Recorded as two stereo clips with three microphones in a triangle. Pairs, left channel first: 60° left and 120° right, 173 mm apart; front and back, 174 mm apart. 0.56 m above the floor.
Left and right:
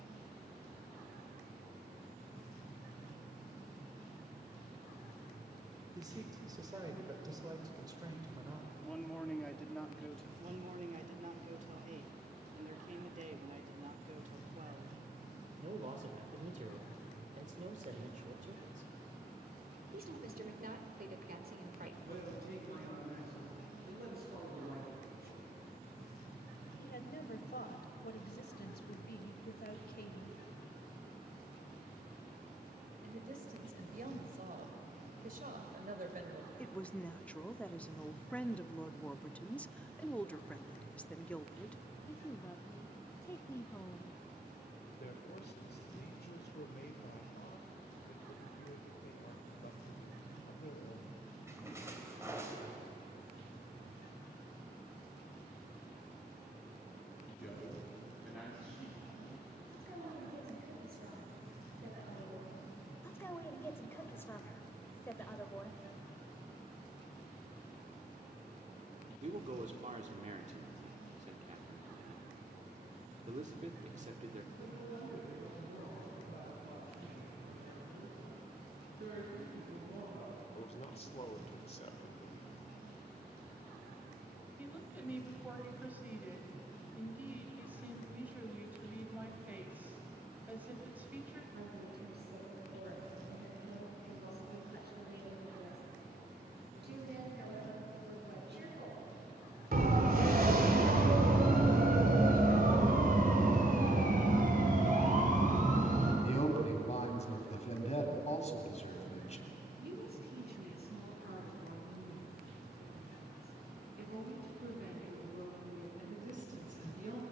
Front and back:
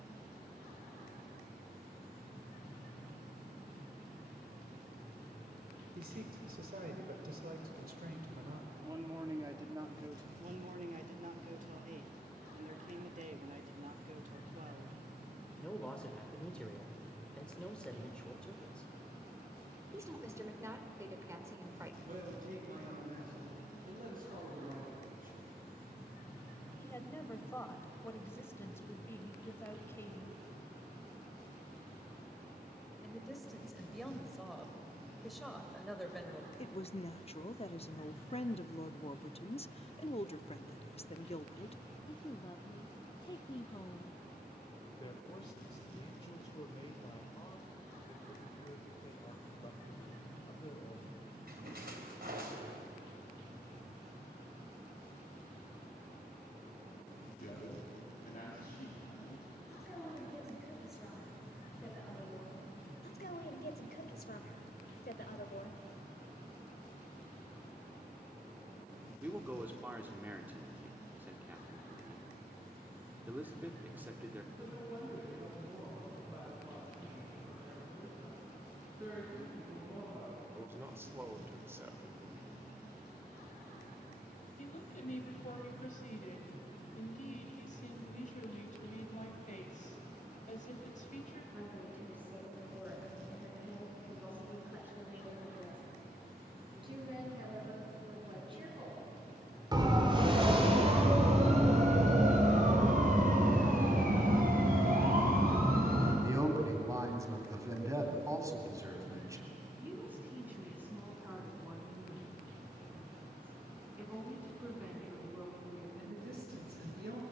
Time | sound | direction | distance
6.0 | a man speaking | 175° left | 2.5 m
8.8 | a man speaking | 140° left | 0.9 m
10.4 | a man speaking | 150° right | 1.6 m
15.6 | a man speaking | 85° right | 1.9 m
19.9 | a woman speaking | 110° right | 2.5 m
22.1 | a man speaking | 145° right | 7.5 m
26.8 | a woman speaking | 75° left | 2.5 m
33.0 | a woman speaking | 90° right | 2.5 m
36.6 | a woman speaking | 15° right | 0.7 m
42.1 | a woman speaking | 5° left | 0.7 m
45.0 | a man speaking | 55° left | 1.9 m
51.5 | a splash | 165° left | 3.5 m
57.4 | a man speaking | 40° right | 4 m
59.7 | a woman speaking | 90° right | 9.5 m
63.0 | a woman speaking | 15° right | 2.0 m
69.2 | a man speaking | 105° right | 1.7 m
74.6 | a woman speaking | 105° right | 5 m
80.5 | a man speaking | 105° left | 2 m
84.6 | a woman speaking | 40° right | 3.5 m
91.5 | a woman speaking | 100° right | 7 m
96.7 | a woman speaking | 120° right | 7.5 m
99.7 | a siren | 120° right | 3 m
106.2 | a man speaking | 110° left | 3 m
109.8 | a woman speaking | 100° right | 6 m
116.0 | a woman speaking | 160° right | 6 m